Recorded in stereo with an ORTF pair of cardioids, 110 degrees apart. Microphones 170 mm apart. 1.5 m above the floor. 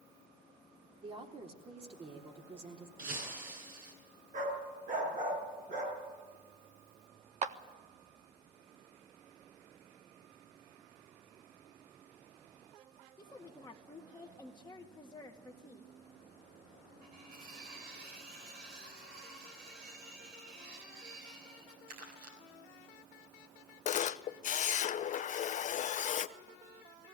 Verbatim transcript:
The author is pleased to be able to present his... He said we can have fruitcake and cherry preserve for tea.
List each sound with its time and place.
1.0 s a woman speaking: 35° right, 3.5 m
3.0 s breaking glass: 60° right, 7 m
4.3 s a dog barking: 50° right, 6 m
7.4 s a clap: 45° right, 1.4 m
13.2 s a woman speaking: 15° left, 2 m
17.0 s cutlery clinking: 70° right, 4.5 m
21.9 s crumpling: 60° right, 6 m
23.9 s a camera shutter: 45° left, 0.8 m